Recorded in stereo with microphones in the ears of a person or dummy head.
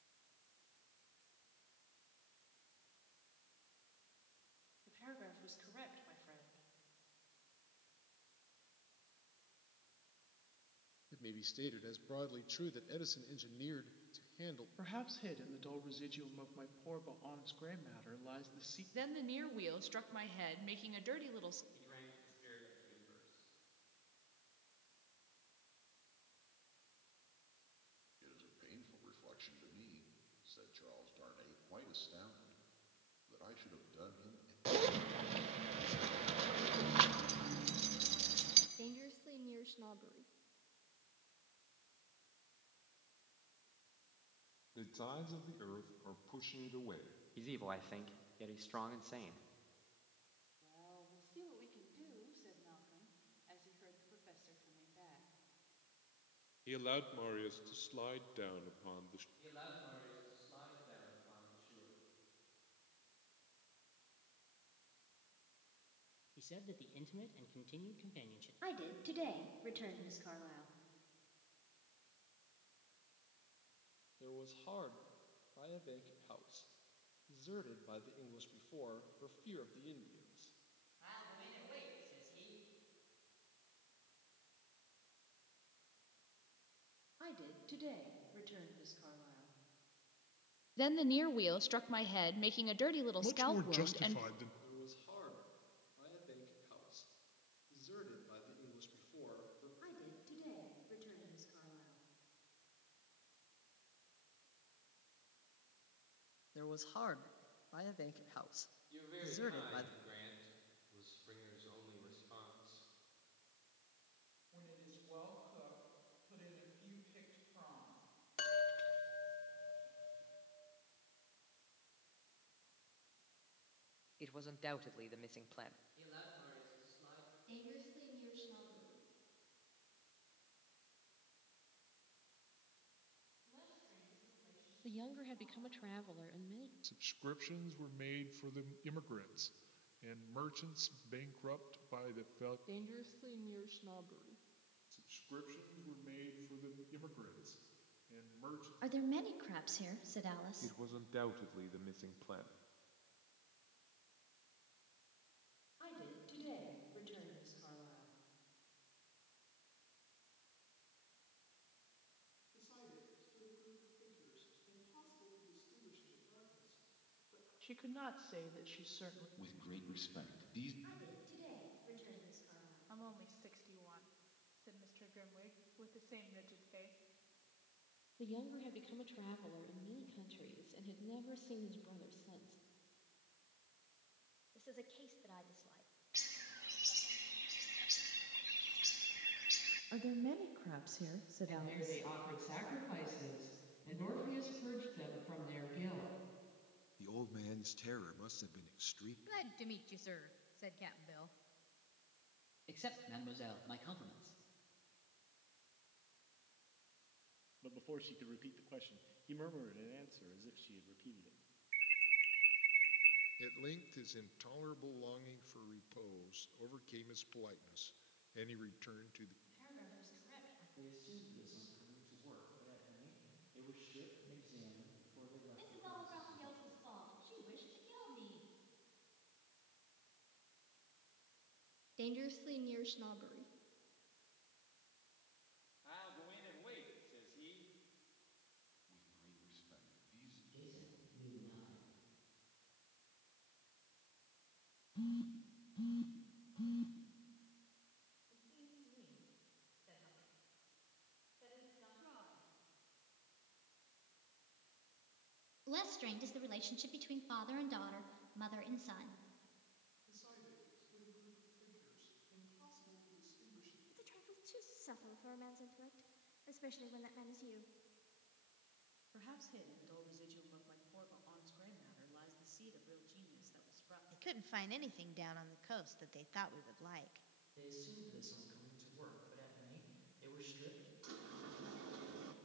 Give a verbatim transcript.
The paragraph was correct, my friend. It may be stated as broadly true that Edison engineered to handle... Perhaps hid in the dull residuum of my poor but honest gray matter lies the secret... Then the near wheel struck my head, making a dirty little... He drank the spirit of the universe. It is a painful reflection to me, said Charles Darnay, quite astounded, that I should have done him... Dangerously near snobbery. The tides of the earth are pushing it away. He's evil, I think, yet he's strong and sane. Well, we'll see what we can do, said Malcolm, as he heard the professor coming back. He allowed Marius to slide down upon the... Sh- he allowed Marius to slide down upon the shore. He said that the intimate and continued companionship... I did, today, returned Miss Carlyle. There was hard by a vacant house, deserted by the English before, for fear of the Indians. I'll go in and wait, says he. I did, today, returned Miss Carlyle. Then the near wheel struck my head, making a dirty little Much scalp wound, and... Than... There was hard by a vacant house, deserted by the English before, for... I did, today, returned Miss Carlyle. There was hard by a vacant house. You're very deserted kind, by the... Grant, was Springer's only response. When it is well cooked, put in a few picked prawns. It was undoubtedly the missing plant. He allowed Marius to slide dangerously near snobbery. The younger had become a traveler, and many subscriptions were made for the immigrants, and merchants bankrupt by the fel- dangerously near snobbery. Subscriptions were made for the immigrants, and merchants... Are there many crabs here? Said Alice. It was undoubtedly the missing plant. I did, today, returned Miss Carlyle. Beside it stood a group of figures, impossible to distinguish in the darkness, but she could not say that she certainly... With great respect, these... I did, today, returned Miss Carlyle. I'm only sixty-one, said Mister Grimwig, with the same rigid face. The younger had become a traveler in many countries, and had never seen his brother since. This is a case that I dislike. Are there many crabs here? Said and Alice. And there they offered sacrifices, and Orpheus purged them from their guilt. The old man's terror must have been extreme. Glad to meet you, sir, said Captain Bill. Accept, mademoiselle, my compliments. But before she could repeat the question, he murmured an answer as if she had repeated it. At length his intolerable longing for repose overcame his politeness, and he returned to the... The paragraph was correct. They assumed this on coming to work, but at night they were stripped and examined before they left the Isabella Raphael's fault. She wished to kill me. Dangerously near snobbery. I'll go in and wait, says he. With great respect, these... Jason knew nothing. It seems to me, said nothing, that it is done wrong. Less strained is the relationship between father and daughter, mother and son. Beside it stood a group of figures, impossible to distinguish. It's a trifle too subtle for a man's intellect, especially when that man is you. Perhaps hid in the dull residuum of my poor but honest gray matter lies the seed of real genius that will sprout. They couldn't find anything down on the coast that they thought we would like. They assumed this on coming to work, but at night they were stripped.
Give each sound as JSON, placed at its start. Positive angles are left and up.
{"t": 4.9, "sound": "a woman speaking", "side_deg": -15, "distance_m": 3.0}
{"t": 11.1, "sound": "a man speaking", "side_deg": 15, "distance_m": 0.7}
{"t": 14.8, "sound": "a woman speaking", "side_deg": 0, "distance_m": 1.5}
{"t": 18.9, "sound": "a woman speaking", "side_deg": -65, "distance_m": 1.0}
{"t": 21.7, "sound": "a man speaking", "side_deg": 15, "distance_m": 6.0}
{"t": 28.2, "sound": "a man speaking", "side_deg": -30, "distance_m": 2.5}
{"t": 34.6, "sound": "a zipper", "side_deg": -35, "distance_m": 0.8}
{"t": 38.8, "sound": "a woman speaking", "side_deg": -15, "distance_m": 0.8}
{"t": 44.8, "sound": "a man speaking", "side_deg": 20, "distance_m": 1.0}
{"t": 47.4, "sound": "a man speaking", "side_deg": 0, "distance_m": 0.8}
{"t": 50.6, "sound": "a woman speaking", "side_deg": -5, "distance_m": 3.5}
{"t": 56.7, "sound": "a man speaking", "side_deg": 40, "distance_m": 0.7}
{"t": 59.4, "sound": "a man speaking", "side_deg": 5, "distance_m": 7.0}
{"t": 66.4, "sound": "a man speaking", "side_deg": 35, "distance_m": 0.8}
{"t": 68.6, "sound": "a woman speaking", "side_deg": -10, "distance_m": 3.0}
{"t": 74.2, "sound": "a man speaking", "side_deg": 35, "distance_m": 1.1}
{"t": 81.0, "sound": "a man speaking", "side_deg": -75, "distance_m": 7.5}
{"t": 87.2, "sound": "a woman speaking", "side_deg": -25, "distance_m": 3.0}
{"t": 90.8, "sound": "a woman speaking", "side_deg": 15, "distance_m": 0.5}
{"t": 93.2, "sound": "a man speaking", "side_deg": 45, "distance_m": 0.9}
{"t": 94.6, "sound": "a man speaking", "side_deg": 60, "distance_m": 2.0}
{"t": 99.8, "sound": "a woman speaking", "side_deg": 70, "distance_m": 2.0}
{"t": 106.5, "sound": "a man speaking", "side_deg": 75, "distance_m": 0.6}
{"t": 108.9, "sound": "a man speaking", "side_deg": -20, "distance_m": 4.5}
{"t": 114.5, "sound": "a woman speaking", "side_deg": -40, "distance_m": 7.0}
{"t": 118.4, "sound": "a chime", "side_deg": 45, "distance_m": 1.6}
{"t": 124.2, "sound": "a man speaking", "side_deg": 5, "distance_m": 0.6}
{"t": 126.0, "sound": "a man speaking", "side_deg": -75, "distance_m": 4.5}
{"t": 127.5, "sound": "a woman speaking", "side_deg": -70, "distance_m": 7.0}
{"t": 133.4, "sound": "a woman speaking", "side_deg": -15, "distance_m": 8.5}
{"t": 134.8, "sound": "a woman speaking", "side_deg": 0, "distance_m": 0.8}
{"t": 136.8, "sound": "a man speaking", "side_deg": -50, "distance_m": 0.8}
{"t": 142.7, "sound": "a woman speaking", "side_deg": -15, "distance_m": 0.9}
{"t": 144.9, "sound": "a man speaking", "side_deg": -40, "distance_m": 2.0}
{"t": 148.8, "sound": "a woman speaking", "side_deg": -70, "distance_m": 1.6}
{"t": 150.6, "sound": "a man speaking", "side_deg": -80, "distance_m": 0.6}
{"t": 155.8, "sound": "a woman speaking", "side_deg": 30, "distance_m": 4.0}
{"t": 162.5, "sound": "a woman speaking", "side_deg": 30, "distance_m": 5.0}
{"t": 167.6, "sound": "a woman speaking", "side_deg": 0, "distance_m": 1.8}
{"t": 169.4, "sound": "a man speaking", "side_deg": 25, "distance_m": 2.0}
{"t": 170.8, "sound": "a woman speaking", "side_deg": -50, "distance_m": 6.0}
{"t": 172.9, "sound": "a woman speaking", "side_deg": -15, "distance_m": 1.6}
{"t": 178.2, "sound": "a woman speaking", "side_deg": 35, "distance_m": 1.9}
{"t": 184.6, "sound": "a woman speaking", "side_deg": 5, "distance_m": 1.9}
{"t": 186.1, "sound": "a bird", "side_deg": -15, "distance_m": 1.1}
{"t": 189.9, "sound": "a woman speaking", "side_deg": -55, "distance_m": 0.9}
{"t": 191.5, "sound": "a woman speaking", "side_deg": 15, "distance_m": 7.0}
{"t": 197.0, "sound": "a man speaking", "side_deg": 85, "distance_m": 0.6}
{"t": 199.3, "sound": "a woman speaking", "side_deg": 55, "distance_m": 0.7}
{"t": 202.7, "sound": "a man speaking", "side_deg": 10, "distance_m": 1.6}
{"t": 207.6, "sound": "a man speaking", "side_deg": -15, "distance_m": 1.3}
{"t": 211.7, "sound": "an alarm", "side_deg": -60, "distance_m": 1.7}
{"t": 213.4, "sound": "a man speaking", "side_deg": 65, "distance_m": 0.6}
{"t": 219.4, "sound": "a woman speaking", "side_deg": 5, "distance_m": 9.0}
{"t": 220.8, "sound": "a man speaking", "side_deg": -40, "distance_m": 3.5}
{"t": 225.6, "sound": "a woman speaking", "side_deg": -10, "distance_m": 8.0}
{"t": 232.0, "sound": "a woman speaking", "side_deg": -65, "distance_m": 1.5}
{"t": 235.8, "sound": "a man speaking", "side_deg": 30, "distance_m": 3.0}
{"t": 238.9, "sound": "a man speaking", "side_deg": 0, "distance_m": 7.5}
{"t": 240.5, "sound": "a man speaking", "side_deg": -80, "distance_m": 6.5}
{"t": 244.9, "sound": "a phone buzzing", "side_deg": 25, "distance_m": 1.3}
{"t": 248.3, "sound": "a woman speaking", "side_deg": 0, "distance_m": 4.5}
{"t": 252.0, "sound": "a woman speaking", "side_deg": -80, "distance_m": 3.0}
{"t": 255.7, "sound": "a woman speaking", "side_deg": -65, "distance_m": 1.8}
{"t": 260.1, "sound": "a woman speaking", "side_deg": -75, "distance_m": 6.5}
{"t": 263.9, "sound": "a woman speaking", "side_deg": 55, "distance_m": 1.4}
{"t": 269.1, "sound": "a woman speaking", "side_deg": -75, "distance_m": 2.5}
{"t": 274.1, "sound": "a woman speaking", "side_deg": -65, "distance_m": 0.7}
{"t": 277.6, "sound": "a man speaking", "side_deg": -60, "distance_m": 5.5}
{"t": 281.0, "sound": "a sliding door", "side_deg": -70, "distance_m": 1.6}